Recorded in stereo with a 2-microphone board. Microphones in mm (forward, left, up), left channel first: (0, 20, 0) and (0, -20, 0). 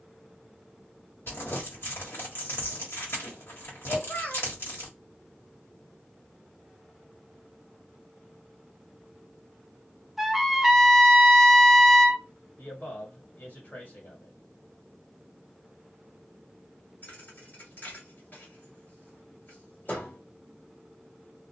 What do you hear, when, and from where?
1.3 s crumpling: 70° left (ahead or behind), 1.2 m
3.9 s a child speaking: 45° left (ahead or behind), 1.2 m
10.2 s a trumpet: 5° right (ahead or behind), 0.5 m
12.6 s a man speaking: 55° left (ahead or behind), 1.3 m
17.0 s a thud: 50° left (ahead or behind), 1.4 m